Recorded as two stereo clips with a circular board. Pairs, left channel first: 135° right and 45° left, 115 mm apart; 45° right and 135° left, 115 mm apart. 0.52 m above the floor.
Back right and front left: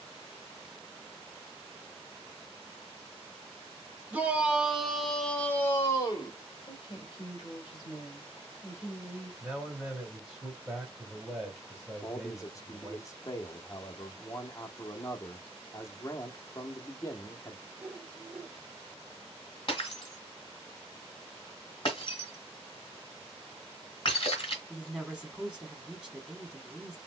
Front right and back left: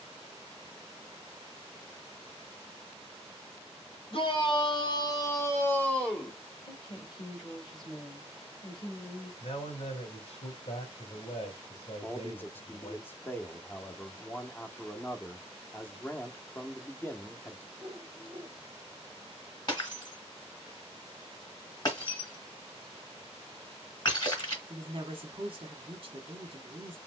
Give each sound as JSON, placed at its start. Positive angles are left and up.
{"t": 4.1, "sound": "a shout", "azimuth_deg": -30, "distance_m": 1.4}
{"t": 6.7, "sound": "a woman speaking", "azimuth_deg": -90, "distance_m": 1.8}
{"t": 9.4, "sound": "a man speaking", "azimuth_deg": -45, "distance_m": 1.5}
{"t": 12.0, "sound": "a man speaking", "azimuth_deg": -105, "distance_m": 0.8}
{"t": 17.8, "sound": "a whoosh", "azimuth_deg": 115, "distance_m": 1.2}
{"t": 19.7, "sound": "breaking glass", "azimuth_deg": -95, "distance_m": 2.0}
{"t": 24.7, "sound": "a woman speaking", "azimuth_deg": 125, "distance_m": 1.4}